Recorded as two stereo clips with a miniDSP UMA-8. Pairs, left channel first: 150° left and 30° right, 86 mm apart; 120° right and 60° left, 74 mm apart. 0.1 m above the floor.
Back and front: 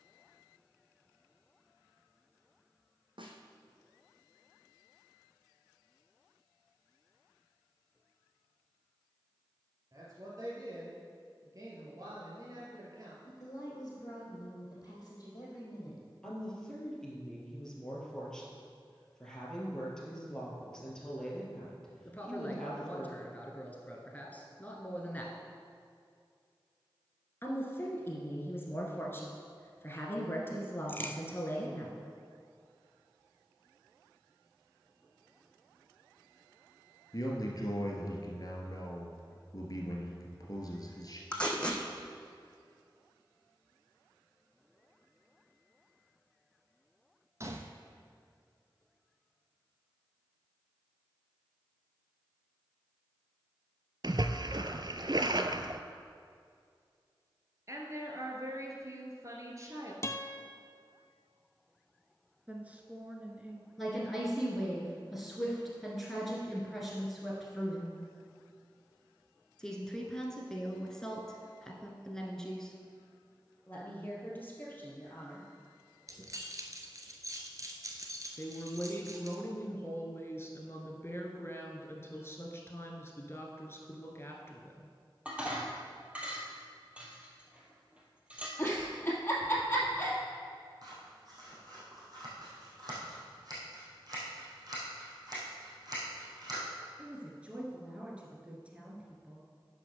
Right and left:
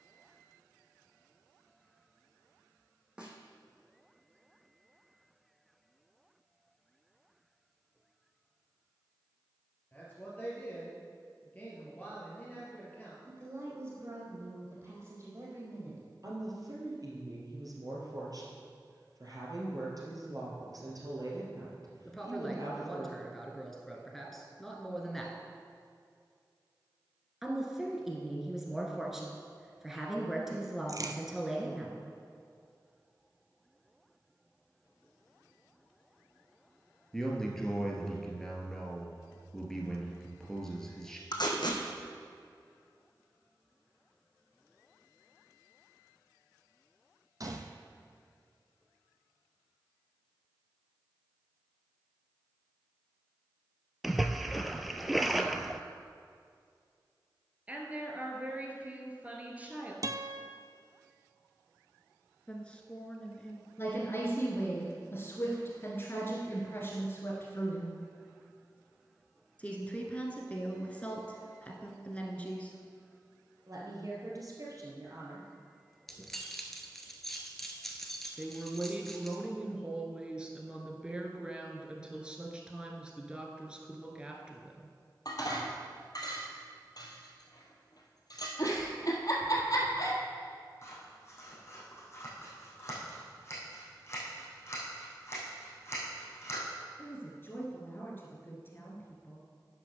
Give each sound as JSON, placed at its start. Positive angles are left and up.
{"t": 3.2, "sound": "a snare drum", "azimuth_deg": -15, "distance_m": 1.5}
{"t": 9.9, "sound": "a man speaking", "azimuth_deg": -60, "distance_m": 2.5}
{"t": 13.2, "sound": "a woman speaking", "azimuth_deg": 110, "distance_m": 4.0}
{"t": 16.2, "sound": "a woman speaking", "azimuth_deg": 70, "distance_m": 2.5}
{"t": 22.1, "sound": "a man speaking", "azimuth_deg": 155, "distance_m": 1.2}
{"t": 27.4, "sound": "a woman speaking", "azimuth_deg": 140, "distance_m": 1.6}
{"t": 30.9, "sound": "a crack", "azimuth_deg": 85, "distance_m": 0.7}
{"t": 37.1, "sound": "a man speaking", "azimuth_deg": 160, "distance_m": 1.6}
{"t": 41.3, "sound": "tape being pulled", "azimuth_deg": -135, "distance_m": 1.4}
{"t": 47.4, "sound": "a gunshot", "azimuth_deg": 25, "distance_m": 0.9}
{"t": 54.0, "sound": "a splash", "azimuth_deg": -30, "distance_m": 0.5}
{"t": 57.7, "sound": "a woman speaking", "azimuth_deg": 0, "distance_m": 1.7}
{"t": 60.0, "sound": "a guitar", "azimuth_deg": 95, "distance_m": 0.6}
{"t": 62.5, "sound": "a woman speaking", "azimuth_deg": -70, "distance_m": 1.1}
{"t": 63.8, "sound": "a woman speaking", "azimuth_deg": -120, "distance_m": 1.7}
{"t": 69.6, "sound": "a woman speaking", "azimuth_deg": -140, "distance_m": 1.2}
{"t": 73.7, "sound": "a woman speaking", "azimuth_deg": 85, "distance_m": 2.5}
{"t": 76.1, "sound": "keys jangling", "azimuth_deg": -35, "distance_m": 1.1}
{"t": 78.4, "sound": "a woman speaking", "azimuth_deg": 125, "distance_m": 1.3}
{"t": 85.2, "sound": "dishes clattering", "azimuth_deg": -105, "distance_m": 1.7}
{"t": 88.6, "sound": "a giggle", "azimuth_deg": -145, "distance_m": 1.8}
{"t": 90.8, "sound": "scissors", "azimuth_deg": -70, "distance_m": 4.0}
{"t": 97.0, "sound": "a woman speaking", "azimuth_deg": -95, "distance_m": 1.8}